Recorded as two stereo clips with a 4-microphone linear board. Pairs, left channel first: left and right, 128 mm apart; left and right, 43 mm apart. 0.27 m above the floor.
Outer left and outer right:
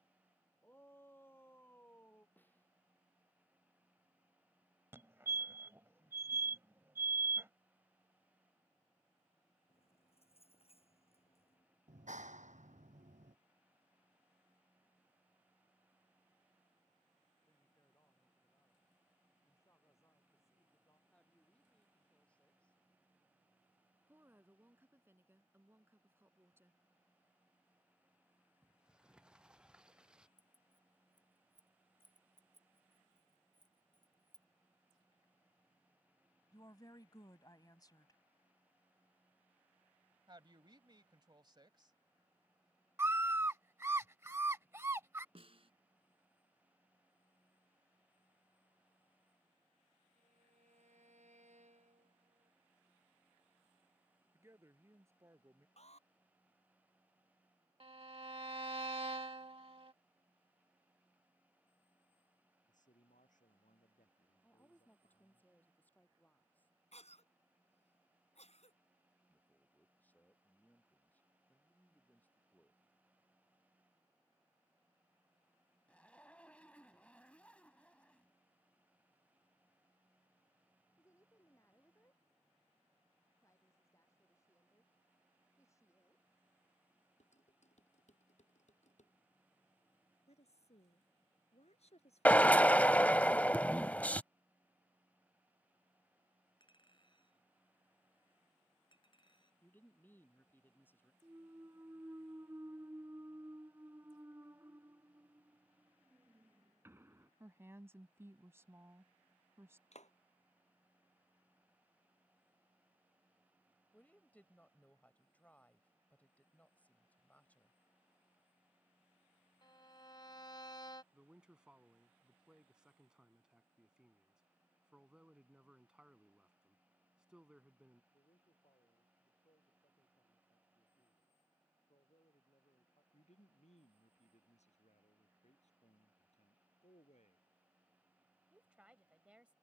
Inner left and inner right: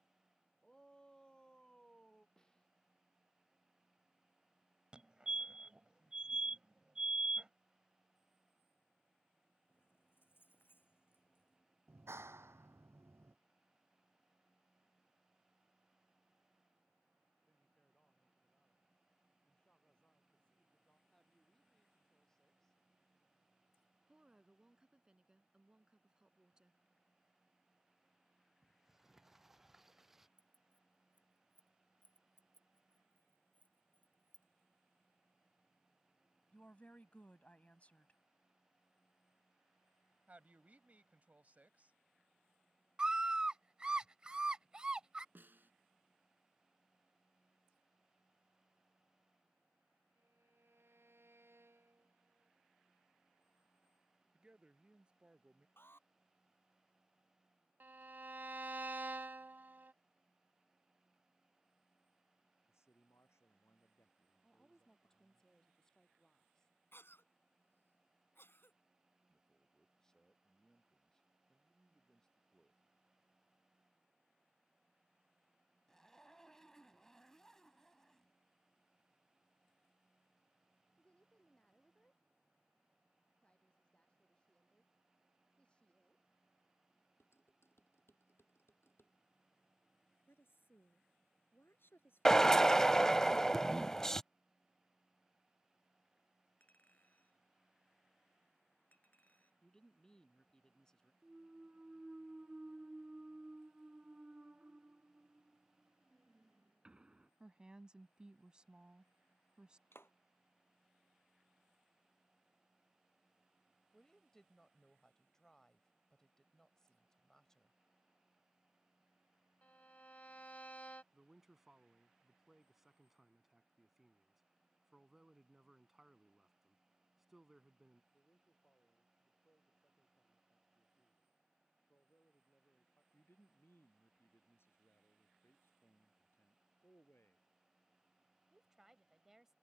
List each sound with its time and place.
0.6 s a shout: 15° left (ahead or behind)
2.4 s a snare drum: 15° left (ahead or behind)
4.9 s a fire alarm: 20° right (ahead or behind)
9.7 s keys jangling: 50° left (ahead or behind)
11.9 s a clap: 75° right (ahead or behind)
17.4 s a man speaking: 25° left (ahead or behind)
21.1 s a woman speaking: 10° left (ahead or behind)
24.1 s a woman speaking: 15° right (ahead or behind)
28.6 s a sliding door: 5° right (ahead or behind)
30.4 s keys jangling: 35° left (ahead or behind)
36.5 s a woman speaking: 30° left (ahead or behind)
40.3 s a woman speaking: 35° right (ahead or behind)
43.0 s a scream: 20° right (ahead or behind)
45.4 s a snare drum: 50° right (ahead or behind)
50.2 s a violin: 65° right (ahead or behind)
54.3 s a man speaking: 20° right (ahead or behind)
55.8 s an alarm: 60° left (ahead or behind)
57.8 s a violin: 45° right (ahead or behind)
62.7 s a man speaking: 85° left
64.4 s a woman speaking: 15° left (ahead or behind)
66.9 s a cough: 60° left (ahead or behind)
69.3 s a man speaking: 10° left (ahead or behind)
75.9 s a zipper: 10° left (ahead or behind)
81.0 s a woman speaking: 20° left (ahead or behind)
87.2 s dishes clattering: 65° left (ahead or behind)
90.3 s a woman speaking: 60° left (ahead or behind)
92.2 s a drill: 15° left (ahead or behind)
96.6 s a clink: 40° left (ahead or behind)
99.6 s a man speaking: 15° left (ahead or behind)
101.2 s a clunk: 20° right (ahead or behind)
107.4 s a woman speaking: 20° right (ahead or behind)
109.9 s a clap: 65° left (ahead or behind)
113.9 s a woman speaking: 15° left (ahead or behind)
119.6 s a violin: 35° left (ahead or behind)
121.1 s a man speaking: 5° right (ahead or behind)
128.1 s a man speaking: 55° left (ahead or behind)
133.1 s a man speaking: 65° left (ahead or behind)
138.5 s a woman speaking: 10° right (ahead or behind)